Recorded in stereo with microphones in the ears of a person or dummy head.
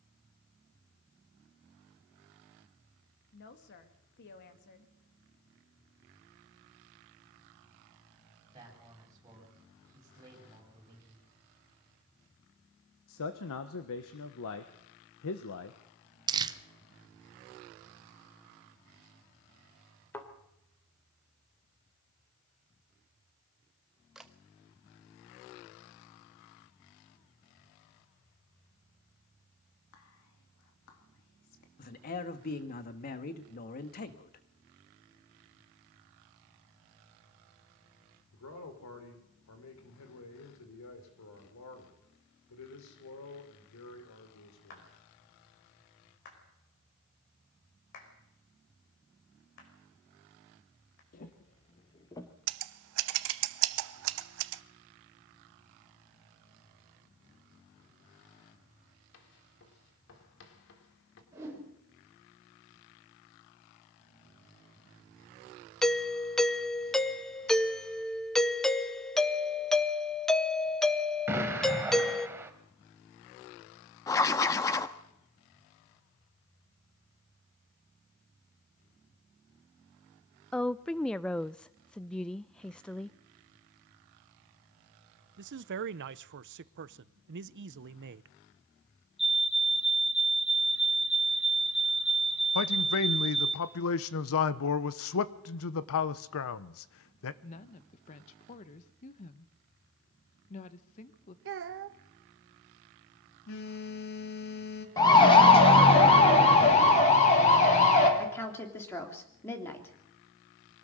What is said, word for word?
No, sir, Theo answered. That honest walk, he slayed among the winged. Such an observation of life, his life, with an air of being neither married nor entangled. The Grotto Party are making headway into the ice for our embargo, but it is slow and very arduous work. Oh, bring me a rose, said Beauty hastily. This is very nice for a sick person, and is easily made. Fighting vainly, the population of Zybor was swept into the palace grounds. That none of the French porters knew him. Not a single... I counted the strokes. Midnight.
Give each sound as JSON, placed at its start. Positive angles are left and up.
{"t": 3.3, "sound": "a woman speaking", "side_deg": 55, "distance_m": 2.5}
{"t": 8.5, "sound": "a man speaking", "side_deg": -20, "distance_m": 9.0}
{"t": 13.1, "sound": "a man speaking", "side_deg": 70, "distance_m": 1.4}
{"t": 16.3, "sound": "crumpling", "side_deg": -20, "distance_m": 1.1}
{"t": 20.1, "sound": "a thud", "side_deg": 10, "distance_m": 2.5}
{"t": 24.1, "sound": "a camera shutter", "side_deg": -5, "distance_m": 1.0}
{"t": 29.9, "sound": "whispering", "side_deg": 80, "distance_m": 3.0}
{"t": 31.8, "sound": "a man speaking", "side_deg": 45, "distance_m": 1.6}
{"t": 38.3, "sound": "a man speaking", "side_deg": 85, "distance_m": 4.5}
{"t": 44.7, "sound": "a clap", "side_deg": 55, "distance_m": 5.0}
{"t": 51.1, "sound": "footsteps", "side_deg": 45, "distance_m": 2.0}
{"t": 52.5, "sound": "scissors", "side_deg": -75, "distance_m": 0.9}
{"t": 59.1, "sound": "writing", "side_deg": 60, "distance_m": 3.5}
{"t": 61.3, "sound": "a whoosh", "side_deg": -15, "distance_m": 7.0}
{"t": 65.8, "sound": "a doorbell", "side_deg": 5, "distance_m": 0.8}
{"t": 71.3, "sound": "an explosion", "side_deg": -15, "distance_m": 1.9}
{"t": 74.1, "sound": "writing", "side_deg": 20, "distance_m": 0.9}
{"t": 80.5, "sound": "a woman speaking", "side_deg": 5, "distance_m": 0.5}
{"t": 85.4, "sound": "a man speaking", "side_deg": -60, "distance_m": 0.7}
{"t": 89.2, "sound": "a fire alarm", "side_deg": 0, "distance_m": 2.5}
{"t": 92.5, "sound": "a man speaking", "side_deg": 70, "distance_m": 1.1}
{"t": 97.4, "sound": "a woman speaking", "side_deg": 35, "distance_m": 1.1}
{"t": 101.5, "sound": "a child speaking", "side_deg": -65, "distance_m": 0.9}
{"t": 103.5, "sound": "a phone buzzing", "side_deg": 55, "distance_m": 2.0}
{"t": 105.0, "sound": "a siren", "side_deg": 20, "distance_m": 3.0}
{"t": 108.2, "sound": "a woman speaking", "side_deg": 10, "distance_m": 3.0}